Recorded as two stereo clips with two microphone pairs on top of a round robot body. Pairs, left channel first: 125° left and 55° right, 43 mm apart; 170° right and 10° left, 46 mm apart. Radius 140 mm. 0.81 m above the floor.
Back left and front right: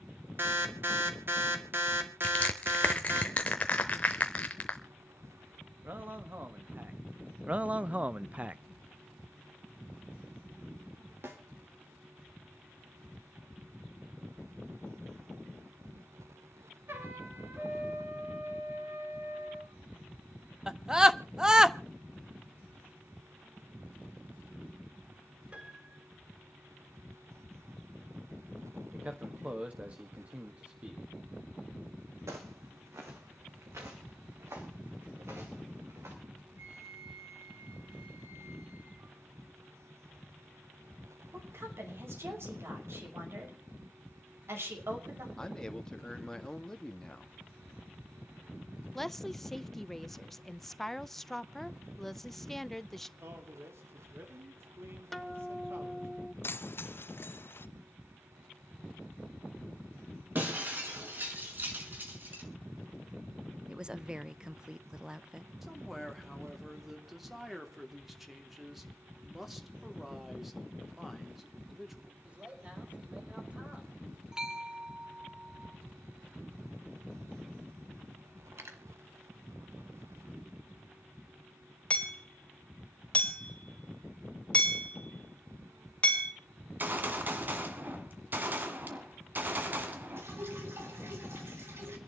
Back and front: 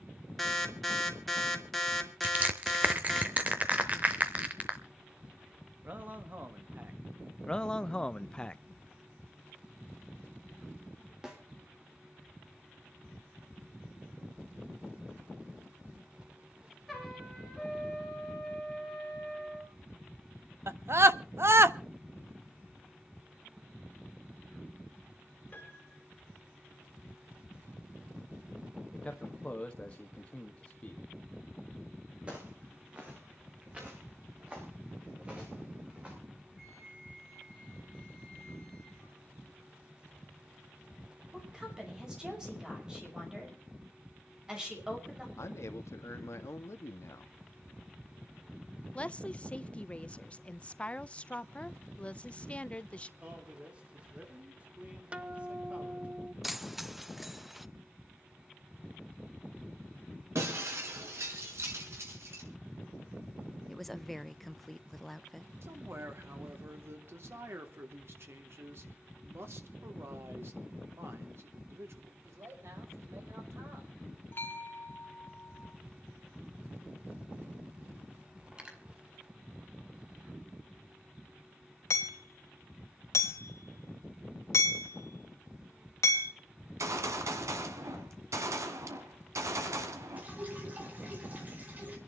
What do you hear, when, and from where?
0.4 s an alarm: 80° right, 2.5 m
2.2 s crushing: 75° left, 0.7 m
5.8 s a man speaking: 30° right, 1.7 m
7.5 s a man speaking: 95° right, 0.5 m
11.2 s a snare drum: 65° right, 4 m
16.9 s a trumpet: 80° right, 3.5 m
20.7 s a scream: 15° left, 1.1 m
25.5 s a piano: 110° right, 4 m
28.9 s a man speaking: 105° right, 1.7 m
32.3 s footsteps: 60° right, 2.5 m
36.6 s a flute: 80° right, 4 m
41.3 s a woman speaking: 65° right, 6 m
45.4 s a man speaking: 155° right, 1.8 m
49.0 s a woman speaking: 130° right, 0.9 m
53.2 s a man speaking: 50° right, 2.5 m
55.1 s a guitar: 20° left, 0.8 m
56.4 s keys jangling: 90° left, 0.7 m
60.4 s breaking glass: 10° right, 5.5 m
63.7 s a woman speaking: 70° right, 0.8 m
65.6 s a man speaking: 30° left, 2.5 m
72.2 s a man speaking: 5° left, 5.5 m
74.3 s a bell: 125° right, 1.8 m
78.5 s cutlery clinking: 60° right, 2.5 m
81.9 s hammering: 175° right, 3 m
86.6 s a gunshot: 5° right, 1.7 m
90.2 s dripping: 40° right, 4.5 m